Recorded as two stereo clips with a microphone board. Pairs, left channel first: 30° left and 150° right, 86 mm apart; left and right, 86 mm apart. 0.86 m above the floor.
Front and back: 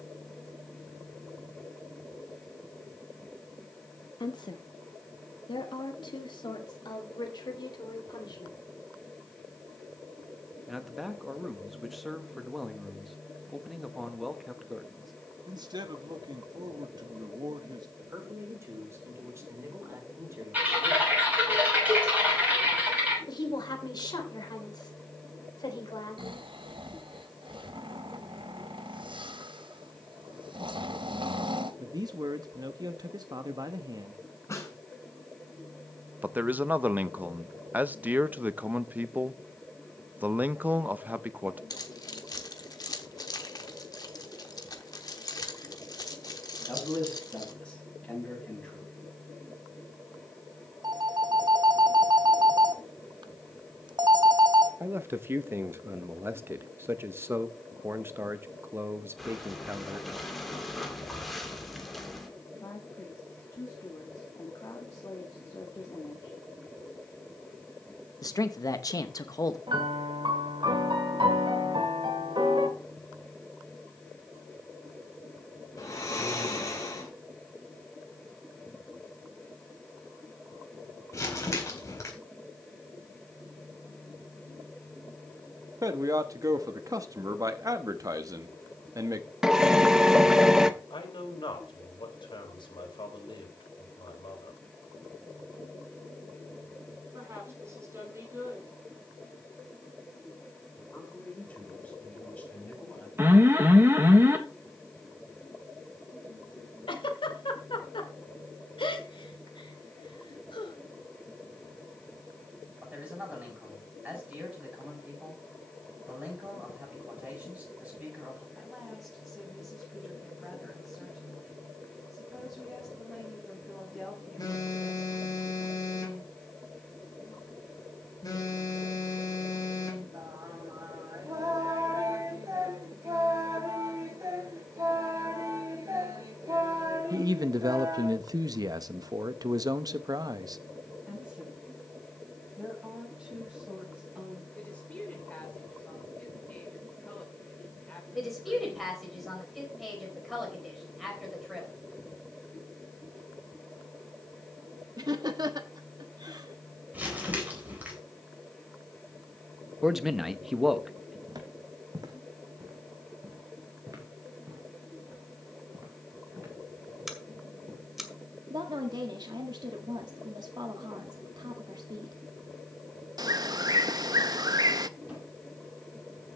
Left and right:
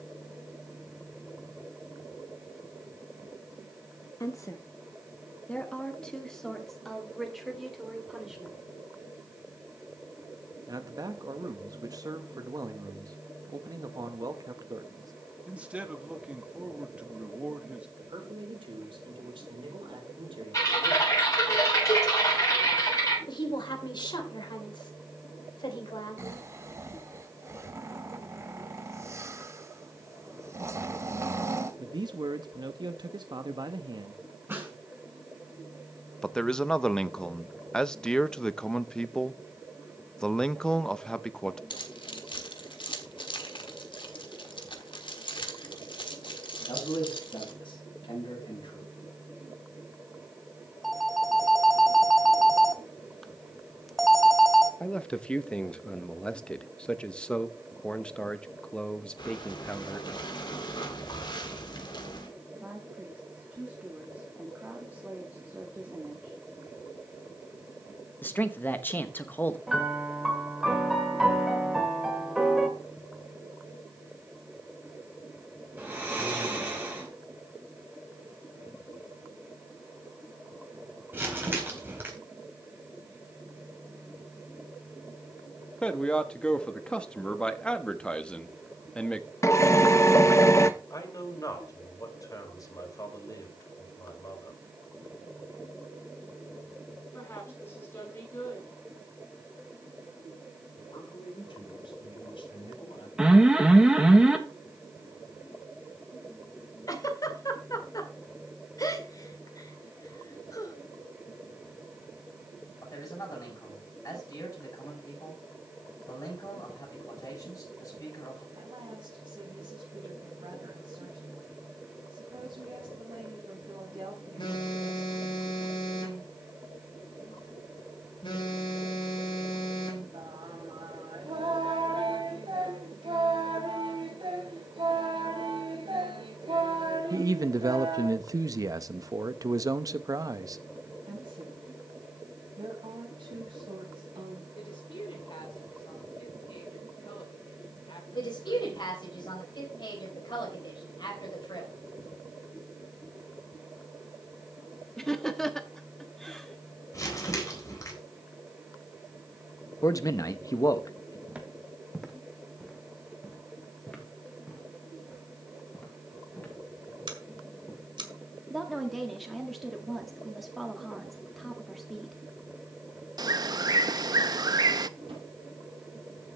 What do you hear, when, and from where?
4.2 s a woman speaking: 50° left, 1.1 m; by 8.6 s 5° right, 3 m
10.7 s a man speaking: 60° right, 1.2 m
15.5 s a man speaking: 160° right, 1.3 m
18.0 s a man speaking: 95° right, 3.5 m
20.5 s typing on a keyboard: 140° left, 6.5 m
23.3 s a woman speaking: 65° left, 3 m
26.2 s snoring: 145° right, 0.6 m
31.8 s a man speaking: 115° right, 0.8 m
34.5 s a snare drum: 25° right, 7 m
36.2 s a man speaking: 165° left, 0.5 m
41.7 s keys jangling: 70° left, 1.4 m
46.7 s a man speaking: 110° left, 6.5 m
50.8 s a phone ringing: straight behind, 0.8 m
54.8 s a man speaking: 165° left, 0.7 m
59.2 s breathing: 120° left, 2.5 m
62.6 s a woman speaking: 20° right, 1.7 m
68.2 s a man speaking: 30° left, 1.0 m
69.7 s a piano: 175° right, 2 m
75.8 s snoring: 20° right, 5 m
81.1 s crumpling: 25° right, 4 m
85.8 s a man speaking: 170° left, 1.1 m
89.4 s a drill: 130° left, 0.8 m
90.9 s a man speaking: 45° left, 3.5 m
97.1 s a woman speaking: 150° left, 8 m
100.8 s a man speaking: 105° left, 6.5 m
103.2 s an alarm: 160° right, 1.5 m
106.9 s a giggle: 45° left, 1.8 m
112.8 s a man speaking: 140° left, 7.5 m
118.5 s a woman speaking: 65° right, 5 m
124.4 s a phone buzzing: 75° left, 3.5 m
130.1 s singing: 100° right, 2 m
137.1 s a man speaking: 125° right, 0.7 m
141.1 s a woman speaking: 75° right, 5.5 m
144.6 s a woman speaking: 100° left, 3.5 m
148.2 s a woman speaking: 120° left, 4 m
155.0 s laughter: 175° left, 1.3 m
156.9 s crumpling: 140° left, 4 m
159.8 s a man speaking: 125° left, 0.8 m
161.3 s footsteps: 160° right, 1.4 m; by 167.8 s 155° left, 6.5 m
167.1 s scissors: 65° right, 2 m
168.5 s a woman speaking: straight behind, 1.7 m
173.2 s a bird: 120° right, 0.5 m
175.0 s a drawer: 75° right, 6.5 m